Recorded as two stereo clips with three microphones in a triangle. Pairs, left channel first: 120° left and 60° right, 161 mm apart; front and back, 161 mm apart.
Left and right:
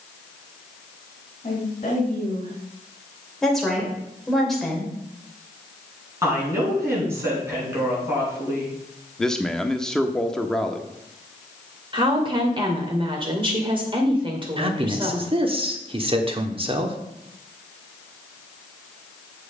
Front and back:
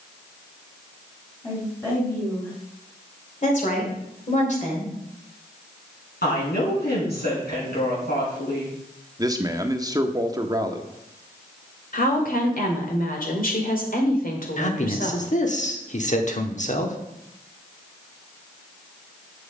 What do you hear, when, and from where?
1.4 s a woman speaking: 70° left, 4 m
3.4 s a woman speaking: 30° left, 2.5 m
6.2 s a woman speaking: 15° left, 5.5 m
9.2 s a man speaking: 160° right, 0.8 m
11.9 s a woman speaking: 5° right, 2 m
14.6 s a man speaking: 15° right, 1.1 m